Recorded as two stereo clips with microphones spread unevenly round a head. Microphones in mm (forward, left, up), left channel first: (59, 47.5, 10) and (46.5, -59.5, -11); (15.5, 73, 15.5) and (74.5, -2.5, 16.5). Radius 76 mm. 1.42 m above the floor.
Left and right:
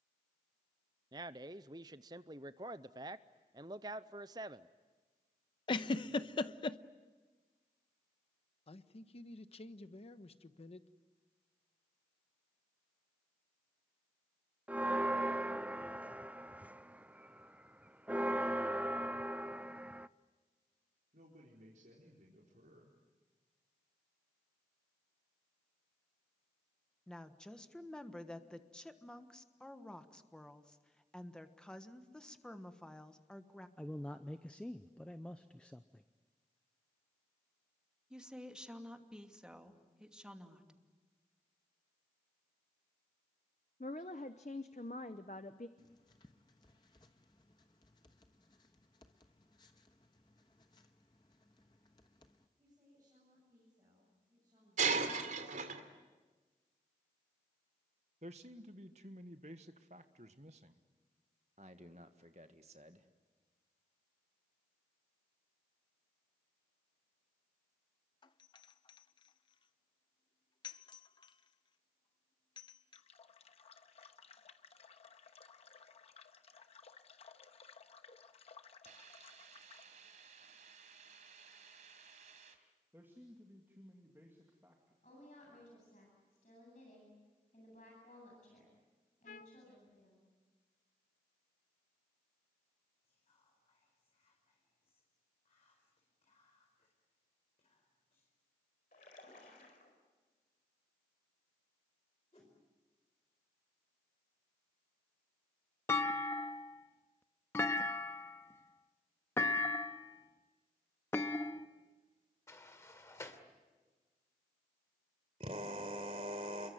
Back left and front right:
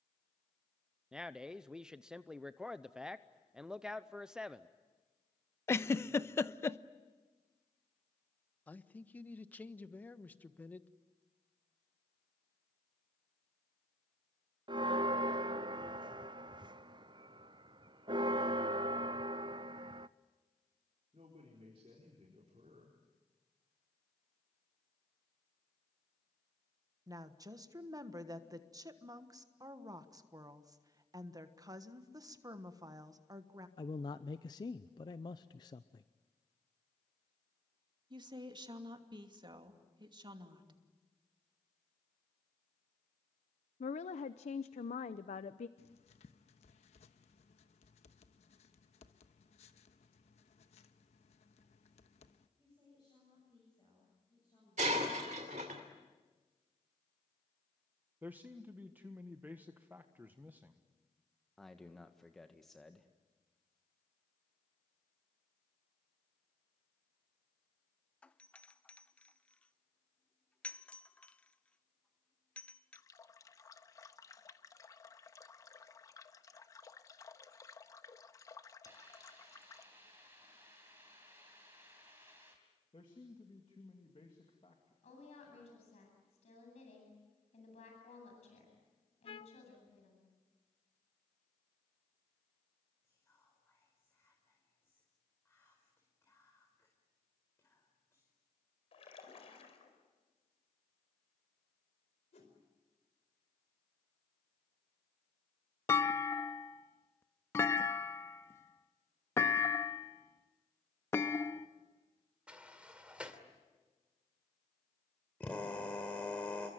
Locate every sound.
1.1 s a man speaking: 135° right, 0.6 m
5.7 s a giggle: 70° left, 0.7 m
8.7 s a man speaking: 55° left, 1.3 m
14.7 s a bell: 30° right, 0.6 m
21.1 s a man speaking: 100° right, 4 m
27.1 s a woman speaking: straight ahead, 1.4 m
33.8 s a man speaking: 175° left, 0.6 m
38.1 s a woman speaking: 15° right, 2.5 m
43.8 s a woman speaking: 135° left, 0.7 m
45.8 s writing: 140° left, 1.1 m
52.6 s a woman speaking: 165° right, 8.5 m
54.8 s breaking glass: 100° right, 2.5 m
58.2 s a man speaking: 130° right, 1.4 m
61.6 s a man speaking: 145° right, 1.4 m
68.2 s a doorbell: 60° left, 1.0 m
73.0 s a running tap: 75° left, 1.2 m
78.8 s a hiss: 125° right, 2.5 m
82.9 s a man speaking: 175° right, 2.5 m
85.0 s a woman speaking: 125° left, 8.5 m
89.2 s a trumpet: 100° left, 0.9 m
93.0 s whispering: 65° left, 5 m
98.9 s a splash: 110° left, 4.5 m
102.3 s a whoosh: 135° left, 4.5 m
105.9 s a clunk: 95° left, 0.8 m
112.5 s a sliding door: 25° left, 2.5 m
115.4 s a drill: 155° right, 2 m